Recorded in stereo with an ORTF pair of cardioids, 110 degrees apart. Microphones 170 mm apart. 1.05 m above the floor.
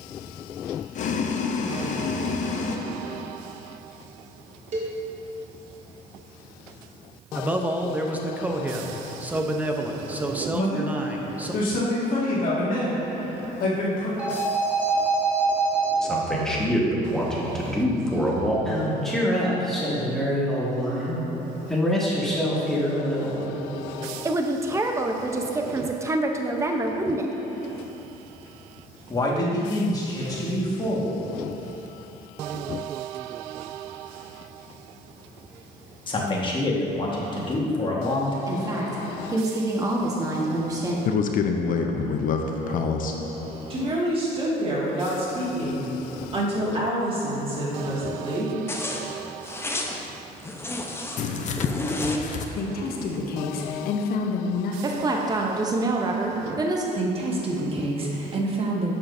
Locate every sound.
0.9 s boiling: 50° left, 0.6 m
4.7 s a cowbell: 45° right, 1.0 m
7.3 s a man speaking: 10° right, 0.7 m
10.5 s a man speaking: 55° left, 1.8 m
14.2 s a phone ringing: 10° right, 1.1 m
16.0 s a man speaking: 5° left, 1.2 m
18.6 s a man speaking: straight ahead, 1.7 m
24.2 s a woman speaking: 15° right, 0.6 m
29.1 s a man speaking: 20° left, 1.6 m
36.1 s a man speaking: 30° left, 1.4 m
38.5 s a woman speaking: 20° right, 1.3 m
41.0 s a man speaking: 55° left, 0.6 m
43.7 s a woman speaking: 35° right, 1.9 m
48.7 s a zipper: 15° left, 0.5 m
51.2 s writing: 50° left, 0.5 m
52.5 s a woman speaking: 65° left, 0.8 m
54.8 s a woman speaking: 25° right, 0.6 m
57.0 s a woman speaking: 35° right, 1.2 m